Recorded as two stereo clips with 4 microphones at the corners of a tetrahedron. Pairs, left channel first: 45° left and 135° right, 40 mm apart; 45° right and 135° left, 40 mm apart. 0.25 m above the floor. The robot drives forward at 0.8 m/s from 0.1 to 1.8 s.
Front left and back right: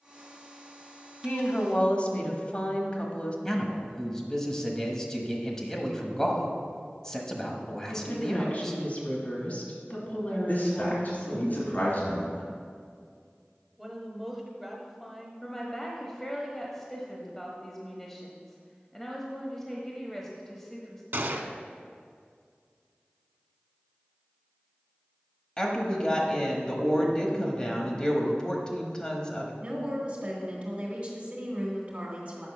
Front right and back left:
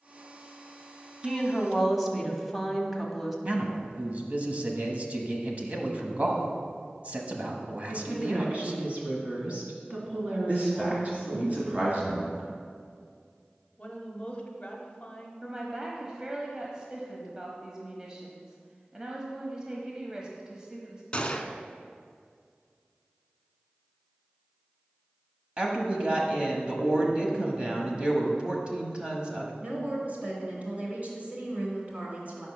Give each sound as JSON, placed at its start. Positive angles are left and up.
{"t": 1.2, "sound": "a woman speaking", "azimuth_deg": 25, "distance_m": 1.4}
{"t": 3.5, "sound": "a man speaking", "azimuth_deg": 115, "distance_m": 1.1}
{"t": 7.9, "sound": "a woman speaking", "azimuth_deg": 90, "distance_m": 2.0}
{"t": 10.5, "sound": "a man speaking", "azimuth_deg": 85, "distance_m": 3.0}
{"t": 13.8, "sound": "a woman speaking", "azimuth_deg": -60, "distance_m": 1.0}
{"t": 15.4, "sound": "a woman speaking", "azimuth_deg": 110, "distance_m": 1.1}
{"t": 21.1, "sound": "a gunshot", "azimuth_deg": -110, "distance_m": 0.6}
{"t": 25.6, "sound": "a woman speaking", "azimuth_deg": 95, "distance_m": 1.3}
{"t": 29.6, "sound": "a woman speaking", "azimuth_deg": 175, "distance_m": 2.5}